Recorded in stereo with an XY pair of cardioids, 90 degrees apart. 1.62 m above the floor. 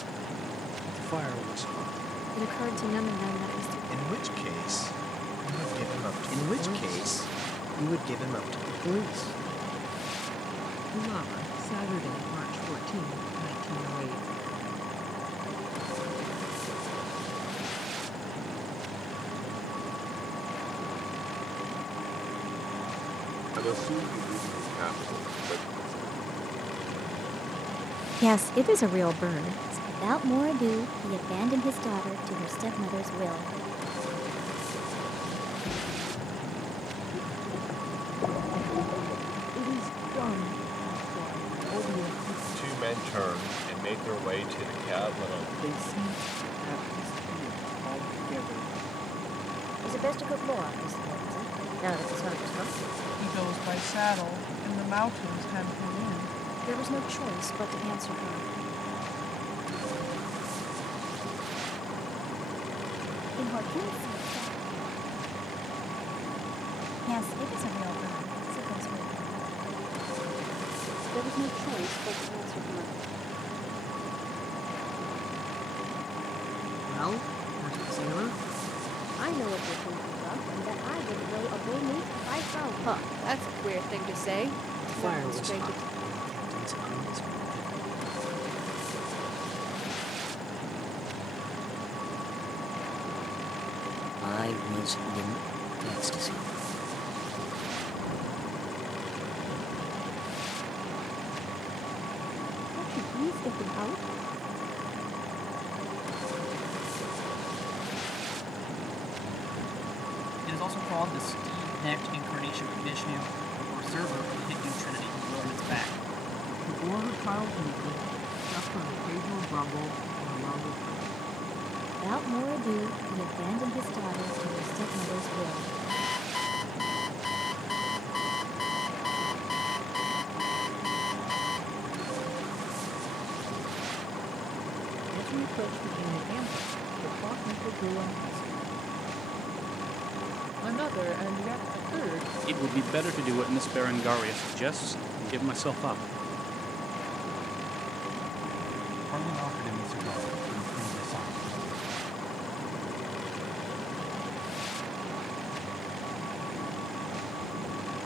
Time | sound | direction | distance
0.9 | a man speaking | 15° right | ?
2.4 | a woman speaking | 65° left | ?
3.9 | a man speaking | 10° left | ?
6.3 | a man speaking | 10° left | ?
10.9 | a woman speaking | 25° left | ?
23.6 | a man speaking | 60° right | ?
28.2 | a woman speaking | 5° left | ?
29.9 | a woman speaking | 20° right | ?
35.6 | a splash | 60° left | ?
39.5 | a woman speaking | 55° left | ?
42.4 | a man speaking | 5° right | ?
45.6 | a man speaking | 10° right | ?
49.8 | a woman speaking | 20° right | ?
53.2 | a woman speaking | 70° left | ?
56.7 | a woman speaking | 30° left | ?
63.4 | a woman speaking | 25° left | ?
67.1 | a woman speaking | 40° left | ?
71.1 | a woman speaking | 20° right | ?
76.9 | a man speaking | 40° left | ?
79.2 | a woman speaking | 45° left | ?
82.8 | a woman speaking | 30° right | ?
84.8 | a man speaking | 40° right | ?
94.2 | a man speaking | 35° left | ?
102.8 | a woman speaking | 30° left | ?
110.5 | a man speaking | 35° left | ?
116.5 | a woman speaking | 25° left | ?
121.9 | a woman speaking | 10° right | ?
125.9 | an alarm clock | 30° left | ?
135.1 | a man speaking | 70° right | ?
140.6 | a woman speaking | 40° right | ?
142.5 | a man speaking | 25° right | ?
149.1 | a man speaking | 10° left | ?